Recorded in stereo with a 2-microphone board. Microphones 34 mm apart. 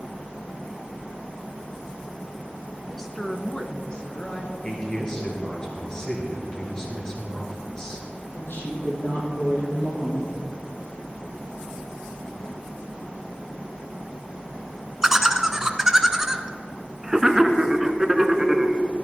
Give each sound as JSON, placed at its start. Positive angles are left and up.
{"t": 2.9, "sound": "a woman speaking", "side_deg": 5, "distance_m": 1.4}
{"t": 4.6, "sound": "a man speaking", "side_deg": 20, "distance_m": 3.0}
{"t": 8.3, "sound": "a woman speaking", "side_deg": 75, "distance_m": 4.5}
{"t": 15.0, "sound": "laughter", "side_deg": -15, "distance_m": 1.3}